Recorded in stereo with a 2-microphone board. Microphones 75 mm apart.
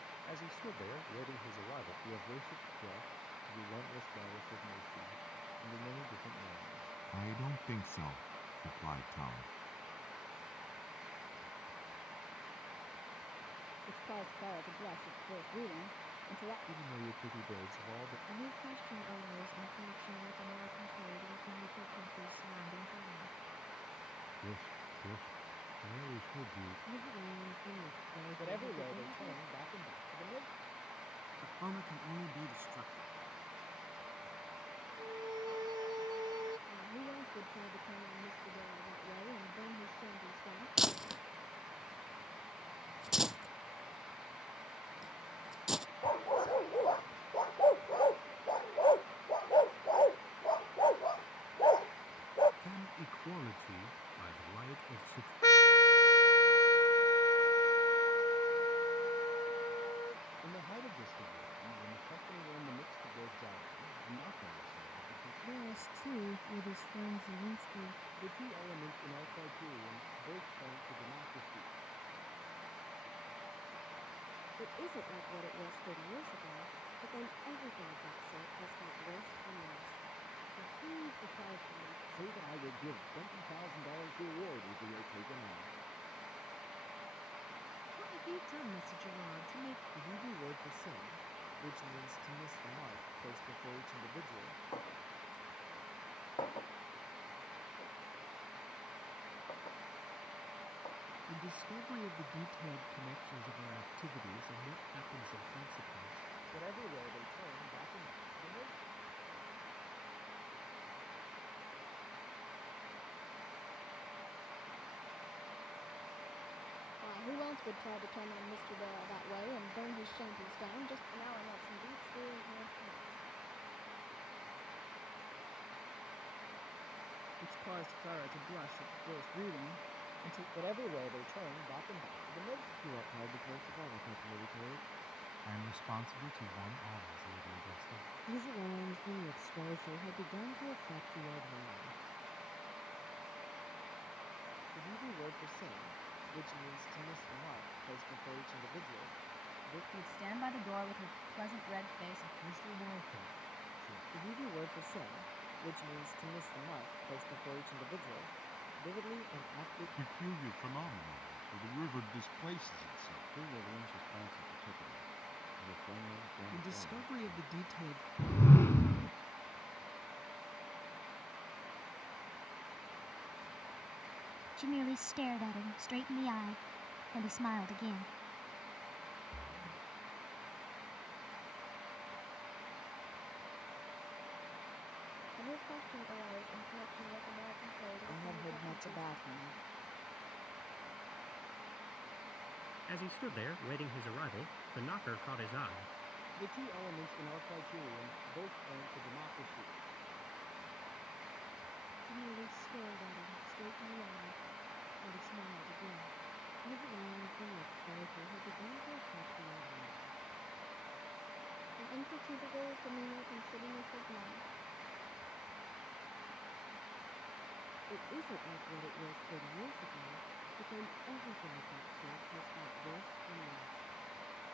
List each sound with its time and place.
0.3 s a man speaking: 65° left (ahead or behind)
2.0 s a man speaking: 60° left (ahead or behind)
7.1 s a man speaking: 35° left (ahead or behind)
13.9 s a woman speaking: 30° left (ahead or behind)
16.7 s a man speaking: 5° right (ahead or behind)
18.3 s a woman speaking: 25° right (ahead or behind)
24.4 s a man speaking: 10° left (ahead or behind)
26.9 s a woman speaking: 40° left (ahead or behind)
28.4 s a man speaking: 20° left (ahead or behind)
31.4 s a man speaking: 30° right (ahead or behind)
34.9 s a violin: 65° right (ahead or behind)
36.7 s a woman speaking: 65° left (ahead or behind)
40.8 s crumpling: 5° right (ahead or behind)
46.0 s a dog barking: 80° left
52.6 s a man speaking: 30° left (ahead or behind)
55.4 s a trumpet: 55° left (ahead or behind)
60.4 s a man speaking: 70° left (ahead or behind)
65.4 s a woman speaking: 35° left (ahead or behind)
68.2 s a man speaking: 25° right (ahead or behind)
74.6 s a woman speaking: 30° left (ahead or behind)
80.6 s a woman speaking: 70° left (ahead or behind)
82.1 s a man speaking: 60° left (ahead or behind)
88.0 s a woman speaking: 5° right (ahead or behind)
90.0 s a man speaking: 10° right (ahead or behind)
94.7 s a clink: 80° left
101.3 s a man speaking: 15° right (ahead or behind)
106.5 s a man speaking: 10° left (ahead or behind)
117.0 s a woman speaking: 75° left (ahead or behind)
121.1 s a woman speaking: 70° left (ahead or behind)
127.4 s a woman speaking: 45° right (ahead or behind)
130.6 s a man speaking: 30° right (ahead or behind)
132.8 s a man speaking: 5° right (ahead or behind)
135.4 s a man speaking: 15° right (ahead or behind)
138.3 s a woman speaking: 50° left (ahead or behind)
144.8 s a man speaking: 75° left (ahead or behind)
149.9 s a woman speaking: 10° right (ahead or behind)
152.4 s a man speaking: centre (ahead or behind)
154.1 s a man speaking: 25° left (ahead or behind)
160.0 s a man speaking: 15° left (ahead or behind)
163.3 s a man speaking: 10° right (ahead or behind)
166.5 s a man speaking: centre (ahead or behind)
168.2 s a whoosh: 35° left (ahead or behind)
174.6 s a woman speaking: 10° right (ahead or behind)
179.3 s a splash: 10° right (ahead or behind)
185.4 s a woman speaking: 25° left (ahead or behind)
188.1 s a woman speaking: 65° left (ahead or behind)
192.9 s a man speaking: 25° left (ahead or behind)
196.4 s a man speaking: 15° right (ahead or behind)
202.0 s a woman speaking: 5° left (ahead or behind)
206.6 s a woman speaking: 30° left (ahead or behind)
211.8 s a woman speaking: 5° right (ahead or behind)
217.9 s a woman speaking: 30° left (ahead or behind)